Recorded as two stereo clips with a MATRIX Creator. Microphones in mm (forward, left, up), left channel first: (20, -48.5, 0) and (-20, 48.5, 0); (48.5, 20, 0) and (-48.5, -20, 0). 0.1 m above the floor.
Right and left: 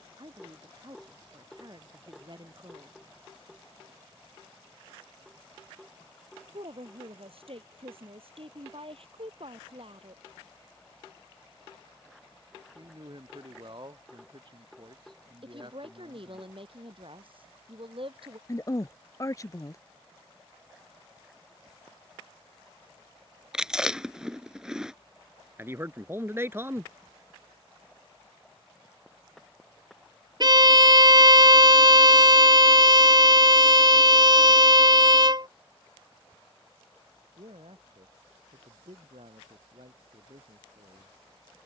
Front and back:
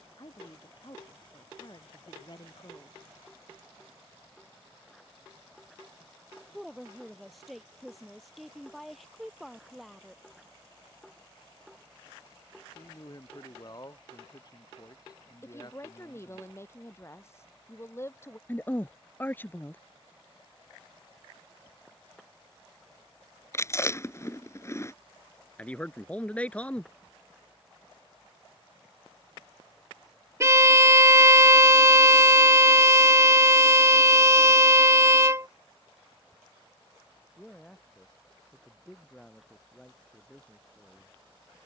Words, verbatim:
I believe the pouches are parents of his wedding clothes. Whoever heard of a state prisoner escaping by a coupon ladder? She knew him pretty well from pitching quoits. If you break your needle in making a dress, you will live to... And oh, Archibald. Have you heard from home today, Tom? You're an expert. It's a big dramatist writes to a business story.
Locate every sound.
0.2 s a woman speaking: 65° left
6.5 s a woman speaking: 110° left
12.8 s a man speaking: 70° left
15.4 s a woman speaking: 85° left
18.5 s a woman speaking: 35° right
23.5 s chewing: 35° left
25.6 s a man speaking: 85° left
30.4 s a violin: 145° left
37.4 s a man speaking: 105° left